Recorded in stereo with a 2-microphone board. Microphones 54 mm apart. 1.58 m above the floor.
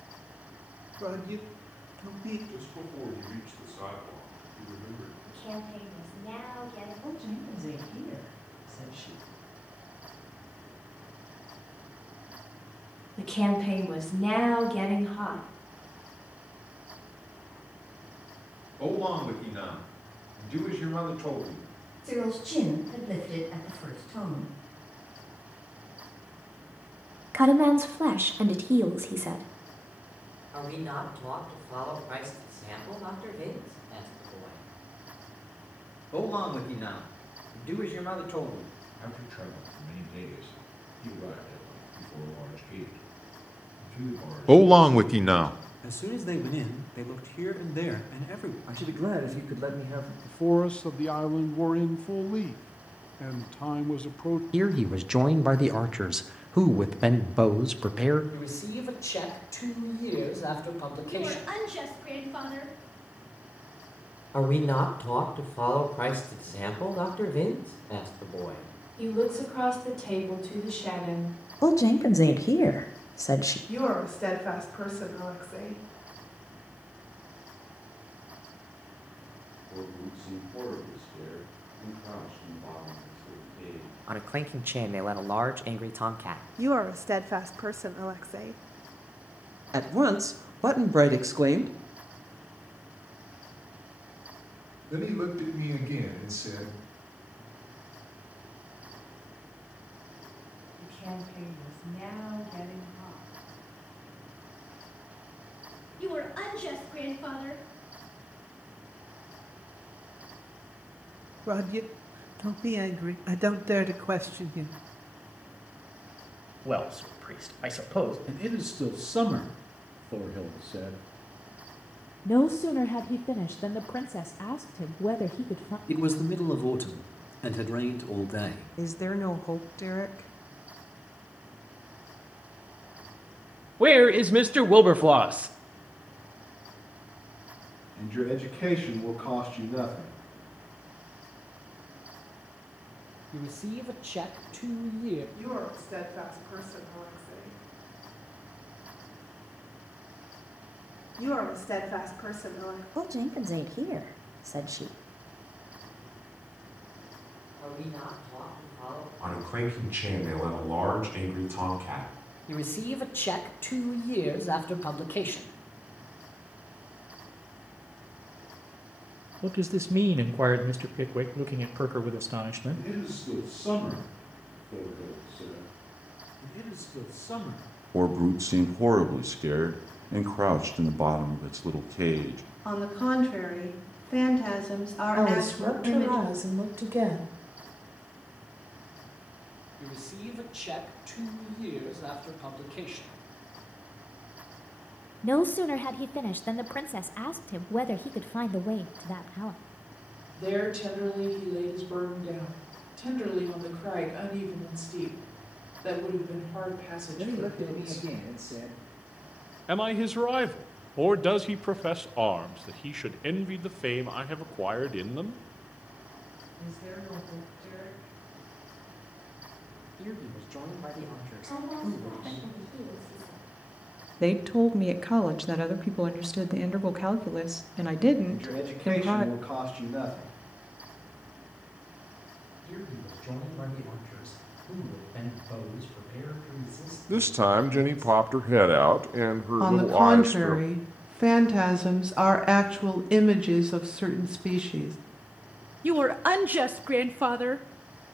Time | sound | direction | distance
1.0 | a man speaking | 60° right (ahead or behind) | 1.8 m
2.5 | a man speaking | 30° right (ahead or behind) | 5 m
5.2 | a woman speaking | 10° left (ahead or behind) | 6 m
7.0 | a woman speaking | 10° right (ahead or behind) | 8 m
13.2 | a woman speaking | 5° left (ahead or behind) | 3 m
18.8 | a man speaking | 15° right (ahead or behind) | 8 m
22.0 | a woman speaking | 5° left (ahead or behind) | 7.5 m
27.3 | a woman speaking | 45° right (ahead or behind) | 1.3 m
30.5 | a man speaking | 30° right (ahead or behind) | 5.5 m
36.1 | a man speaking | 40° left (ahead or behind) | 3.5 m
39.0 | a man speaking | 5° left (ahead or behind) | 7 m
44.5 | a man speaking | 5° right (ahead or behind) | 0.5 m
45.8 | a man speaking | 50° left (ahead or behind) | 1.3 m
48.7 | a man speaking | 75° right (ahead or behind) | 1.4 m
50.2 | a man speaking | 15° left (ahead or behind) | 0.6 m
54.5 | a man speaking | 10° right (ahead or behind) | 0.8 m
58.3 | a man speaking | 85° left | 3 m
61.1 | a woman speaking | 10° right (ahead or behind) | 2.5 m
64.3 | a man speaking | 40° left (ahead or behind) | 1.3 m
69.0 | a woman speaking | 10° left (ahead or behind) | 7 m
71.6 | a woman speaking | 75° left (ahead or behind) | 0.9 m
73.7 | a woman speaking | 10° left (ahead or behind) | 5 m
79.7 | a man speaking | 10° right (ahead or behind) | 5.5 m
84.1 | a man speaking | 45° right (ahead or behind) | 0.7 m
86.6 | a woman speaking | 60° right (ahead or behind) | 0.5 m
89.7 | a woman speaking | 80° right | 0.9 m
94.9 | a man speaking | 75° right (ahead or behind) | 3 m
100.8 | a woman speaking | 10° right (ahead or behind) | 8 m
106.0 | a woman speaking | 20° left (ahead or behind) | 4.5 m
111.5 | a man speaking | 45° right (ahead or behind) | 0.7 m
116.7 | a man speaking | 15° right (ahead or behind) | 1.4 m
118.3 | a man speaking | 40° right (ahead or behind) | 1.2 m
122.2 | a woman speaking | 50° left (ahead or behind) | 0.6 m
125.9 | a man speaking | 40° left (ahead or behind) | 1.2 m
128.8 | a woman speaking | 60° left (ahead or behind) | 0.7 m
133.8 | a woman speaking | 25° right (ahead or behind) | 0.6 m
137.9 | a man speaking | 5° left (ahead or behind) | 9 m
143.3 | a man speaking | 40° right (ahead or behind) | 0.8 m
145.3 | a woman speaking | 45° right (ahead or behind) | 4.5 m
151.2 | a woman speaking | 80° left | 3 m
152.9 | a woman speaking | 80° right | 0.8 m
157.6 | a man speaking | 10° right (ahead or behind) | 6 m
159.2 | a man speaking | 45° right (ahead or behind) | 5 m
162.5 | a man speaking | 45° left (ahead or behind) | 1.6 m
169.4 | a man speaking | 55° right (ahead or behind) | 1.0 m
172.7 | a man speaking | 10° left (ahead or behind) | 3.5 m
176.4 | a man speaking | 65° left (ahead or behind) | 3 m
177.9 | a man speaking | 65° right (ahead or behind) | 1.0 m
182.7 | a woman speaking | 20° left (ahead or behind) | 3.5 m
185.2 | a woman speaking | 50° right (ahead or behind) | 2 m
189.8 | a man speaking | 10° right (ahead or behind) | 3 m
195.2 | a woman speaking | 30° left (ahead or behind) | 0.7 m
200.4 | a woman speaking | 15° right (ahead or behind) | 5.5 m
207.2 | a man speaking | 85° right | 2 m
209.7 | a man speaking | 10° right (ahead or behind) | 0.6 m
216.6 | a woman speaking | 10° left (ahead or behind) | 8 m
220.0 | a man speaking | 10° right (ahead or behind) | 2 m
221.4 | a woman speaking | 30° right (ahead or behind) | 5 m
224.2 | a woman speaking | 10° right (ahead or behind) | 0.9 m
228.2 | a man speaking | 15° right (ahead or behind) | 2.5 m
232.7 | a man speaking | 20° left (ahead or behind) | 7 m
237.1 | a man speaking | 45° right (ahead or behind) | 0.5 m
239.6 | a woman speaking | 15° right (ahead or behind) | 1.0 m
245.8 | a woman speaking | 35° right (ahead or behind) | 0.6 m